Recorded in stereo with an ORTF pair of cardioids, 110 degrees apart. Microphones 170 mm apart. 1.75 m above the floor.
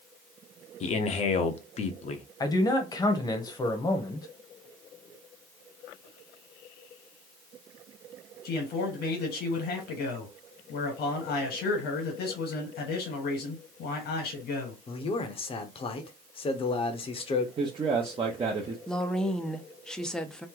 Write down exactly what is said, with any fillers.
He inhaled deeply. I do not countenance for a moment. She informed me that she would have to go, whereupon I assured her that this was an additional reason why I should go. Well, you're in a sad plight, said the lad as he stroked his dress like that of his... Laureen, she said... For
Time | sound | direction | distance
0.8 | a man speaking | 40° left | 0.7 m
2.4 | a man speaking | 25° left | 1.0 m
8.4 | a man speaking | 70° left | 1.6 m
14.9 | a man speaking | 35° left | 0.8 m
17.6 | a man speaking | 30° right | 0.7 m
18.9 | a woman speaking | 5° left | 0.5 m